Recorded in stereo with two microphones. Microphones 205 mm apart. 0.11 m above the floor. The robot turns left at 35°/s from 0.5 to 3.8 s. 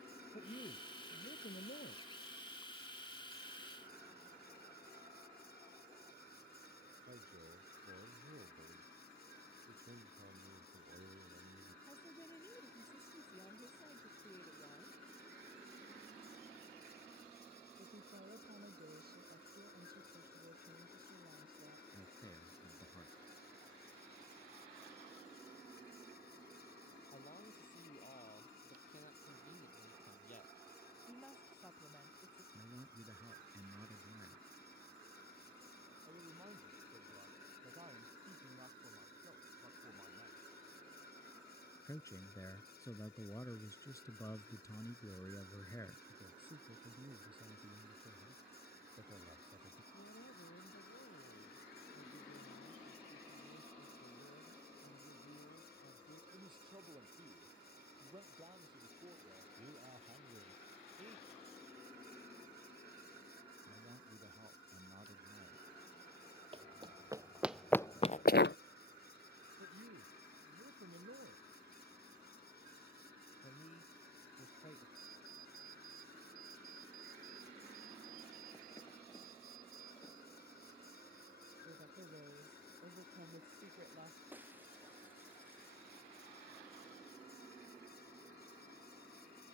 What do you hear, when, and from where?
0.3 s a man speaking: 135° left; by 2.0 s 85° left
7.1 s a man speaking: 50° right (ahead or behind)
11.9 s a woman speaking: 10° left (ahead or behind)
17.8 s a woman speaking: 50° right (ahead or behind)
21.9 s a man speaking: 20° left (ahead or behind)
27.1 s a man speaking: 40° left (ahead or behind)
31.1 s a woman speaking: centre (ahead or behind)
32.5 s a man speaking: 15° right (ahead or behind)
36.0 s a man speaking: 25° right (ahead or behind)
41.9 s a man speaking: 15° left (ahead or behind)
46.1 s a man speaking: 25° right (ahead or behind)
49.9 s a woman speaking: 75° left (ahead or behind)
56.3 s a man speaking: 25° right (ahead or behind)
59.6 s a man speaking: 35° right (ahead or behind)
63.7 s a man speaking: 30° right (ahead or behind)
66.5 s running footsteps: 25° right (ahead or behind); by 68.6 s 65° left (ahead or behind)
69.6 s a man speaking: 75° right (ahead or behind)
73.4 s a man speaking: 35° left (ahead or behind)
75.0 s an alarm clock: 20° left (ahead or behind)
81.7 s a woman speaking: 45° right (ahead or behind)
84.3 s breaking glass: 10° right (ahead or behind)